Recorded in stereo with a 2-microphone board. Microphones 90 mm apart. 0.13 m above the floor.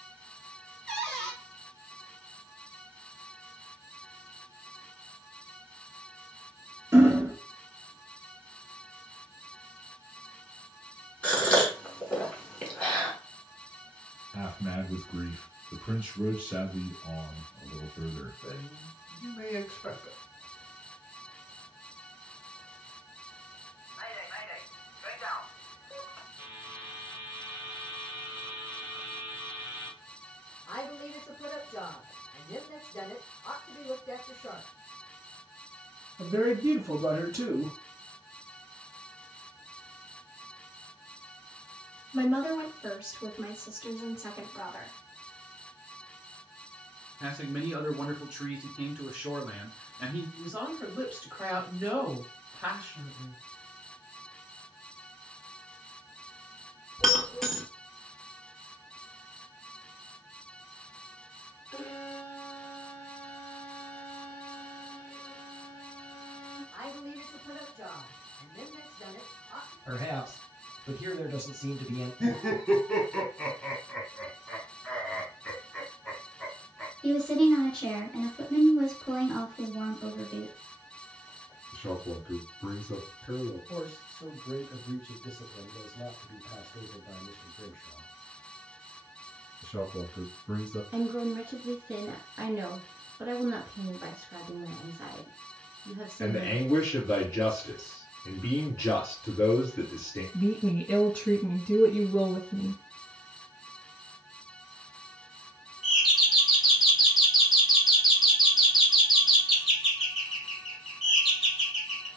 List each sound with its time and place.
0.9 s a cupboard door: 5° left (ahead or behind), 0.9 m
6.9 s hammering: 30° right (ahead or behind), 0.7 m
11.2 s a gasp: 15° left (ahead or behind), 1.1 m
14.3 s a man speaking: 10° right (ahead or behind), 1.3 m
18.4 s a man speaking: 20° left (ahead or behind), 1.1 m
24.0 s a man speaking: 15° left (ahead or behind), 1.6 m
26.4 s a buzzer: 20° right (ahead or behind), 2 m
30.7 s a woman speaking: 30° left (ahead or behind), 1.2 m
36.2 s a man speaking: 35° right (ahead or behind), 1.7 m
42.1 s a woman speaking: 10° right (ahead or behind), 1.7 m
47.2 s a man speaking: 10° right (ahead or behind), 1.2 m
50.4 s a woman speaking: 15° right (ahead or behind), 1.9 m
57.0 s breaking glass: 5° left (ahead or behind), 0.6 m
61.7 s a violin: 20° left (ahead or behind), 1.4 m
66.7 s a woman speaking: 15° right (ahead or behind), 2.0 m
69.8 s a man speaking: 15° right (ahead or behind), 1.9 m
72.2 s laughter: 5° left (ahead or behind), 1.1 m
77.0 s a woman speaking: centre (ahead or behind), 1.6 m
81.7 s a man speaking: 15° left (ahead or behind), 1.6 m
83.7 s a man speaking: 10° left (ahead or behind), 1.5 m
89.6 s a man speaking: 20° left (ahead or behind), 1.3 m
90.9 s a woman speaking: 20° right (ahead or behind), 1.1 m
96.2 s a man speaking: 20° left (ahead or behind), 1.5 m
100.3 s a woman speaking: 15° left (ahead or behind), 1.2 m
105.8 s a doorbell: centre (ahead or behind), 1.5 m